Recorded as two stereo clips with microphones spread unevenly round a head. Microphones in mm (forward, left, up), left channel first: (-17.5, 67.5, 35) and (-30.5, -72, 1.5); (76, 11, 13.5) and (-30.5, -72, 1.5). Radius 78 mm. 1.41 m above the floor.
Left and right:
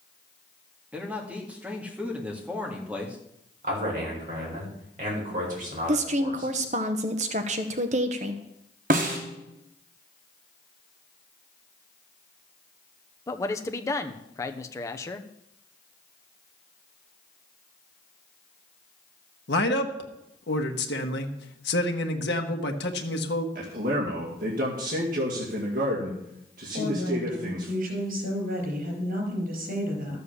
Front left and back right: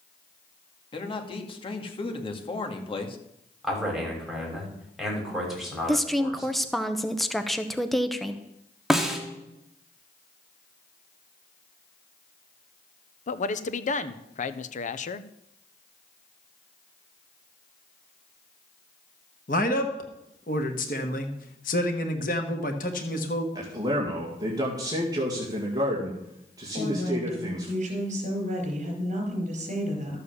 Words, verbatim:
Better not to eat strange food in this foreigny place. I've read Anna Karenina and the Kreutzer Sonata. This dream corresponds in its structure to a daydream. But what is to be done? Cried Mister Asher. Line up, ordered Stanley, setting an example by touching his hoe. At Palermo, they dumped Saint Joseph in a garden to see the state of things. Usually so ready, had nothing to say to that.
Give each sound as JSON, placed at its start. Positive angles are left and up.
{"t": 0.9, "sound": "a man speaking", "azimuth_deg": -10, "distance_m": 2.0}
{"t": 3.6, "sound": "a man speaking", "azimuth_deg": -55, "distance_m": 6.0}
{"t": 5.9, "sound": "a woman speaking", "azimuth_deg": -50, "distance_m": 1.0}
{"t": 8.9, "sound": "a snare drum", "azimuth_deg": -55, "distance_m": 1.9}
{"t": 13.3, "sound": "a man speaking", "azimuth_deg": 10, "distance_m": 1.0}
{"t": 19.5, "sound": "a man speaking", "azimuth_deg": 80, "distance_m": 1.4}
{"t": 23.6, "sound": "a man speaking", "azimuth_deg": -80, "distance_m": 2.0}
{"t": 26.7, "sound": "a woman speaking", "azimuth_deg": -110, "distance_m": 4.5}